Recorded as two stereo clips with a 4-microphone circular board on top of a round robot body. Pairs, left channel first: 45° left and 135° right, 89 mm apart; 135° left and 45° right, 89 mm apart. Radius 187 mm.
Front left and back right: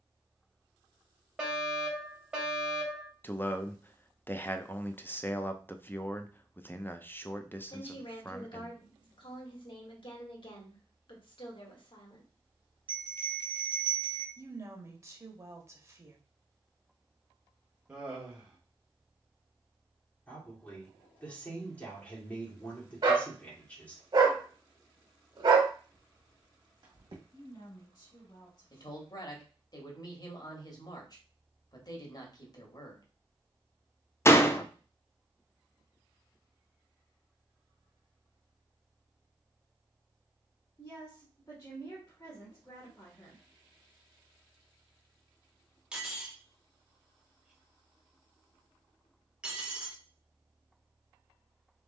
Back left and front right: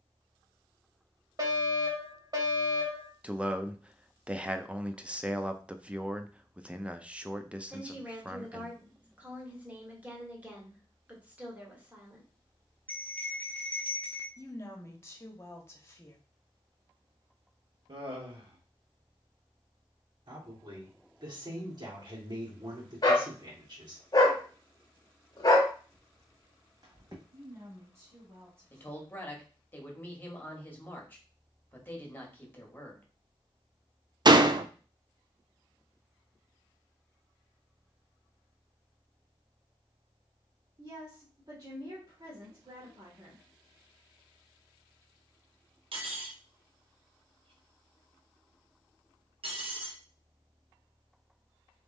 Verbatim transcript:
To load, they had only to sail up the fjord within a short Then distance of she the ran through the front and gardens, calling his name again and again, but still there was silence. You know me too well to fear. Uh, Probably the same doubt had made one of the disadvantages. You know me too well to They fear. told Braddock they would meet him on his march, but they did not keep their word. Yes, but your mere presence gratified her.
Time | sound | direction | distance
1.4 | a fire alarm | 60° right | 2.5 m
3.2 | a man speaking | 15° left | 0.7 m
7.7 | a woman speaking | 30° left | 1.8 m
12.9 | a bell | 155° right | 1.1 m
14.4 | a woman speaking | straight behind | 1.5 m
17.9 | laughter | 60° right | 1.5 m
20.3 | a woman speaking | 25° right | 2 m
23.0 | a dog barking | 175° right | 1.1 m
25.9 | footsteps | 80° right | 2 m
27.3 | a woman speaking | 10° left | 2.5 m
28.7 | a man speaking | 70° left | 1.8 m
34.2 | a door slam | 15° right | 0.7 m
40.8 | a woman speaking | 10° right | 1.7 m
45.9 | cutlery clinking | 55° right | 1.3 m